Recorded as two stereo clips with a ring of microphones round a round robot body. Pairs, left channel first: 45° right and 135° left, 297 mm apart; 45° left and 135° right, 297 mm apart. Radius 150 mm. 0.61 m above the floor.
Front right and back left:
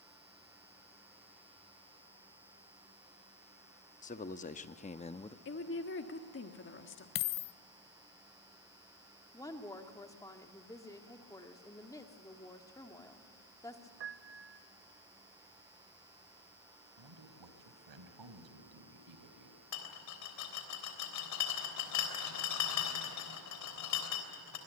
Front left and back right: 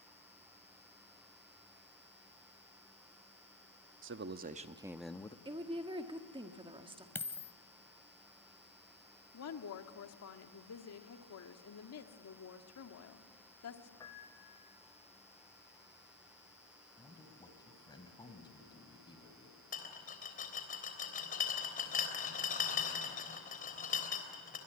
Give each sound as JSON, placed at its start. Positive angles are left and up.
{"t": 4.0, "sound": "a man speaking", "azimuth_deg": -105, "distance_m": 1.0}
{"t": 5.5, "sound": "a woman speaking", "azimuth_deg": -70, "distance_m": 1.4}
{"t": 7.2, "sound": "a dropped coin", "azimuth_deg": -35, "distance_m": 0.6}
{"t": 9.3, "sound": "a woman speaking", "azimuth_deg": 30, "distance_m": 1.6}
{"t": 14.0, "sound": "a piano", "azimuth_deg": 125, "distance_m": 1.3}
{"t": 17.0, "sound": "a man speaking", "azimuth_deg": 120, "distance_m": 3.0}
{"t": 19.7, "sound": "a rattle", "azimuth_deg": -20, "distance_m": 3.5}